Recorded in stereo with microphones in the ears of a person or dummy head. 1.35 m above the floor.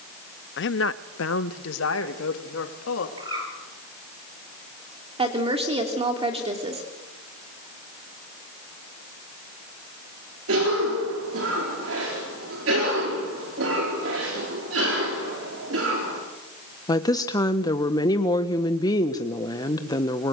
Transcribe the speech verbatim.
I am not bound to desire to go to the North Pole. At the mercy of small prejudices. By this time, there were many more human beings in the land than there were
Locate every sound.
0.6 s a woman speaking: 55° left (ahead or behind), 0.7 m; by 3.1 s 80° left, 3 m
3.2 s a bird: 30° right (ahead or behind), 6 m
5.2 s a woman speaking: 30° right (ahead or behind), 3 m
10.5 s a cough: 80° right, 4 m
16.9 s a woman speaking: 20° left (ahead or behind), 1.2 m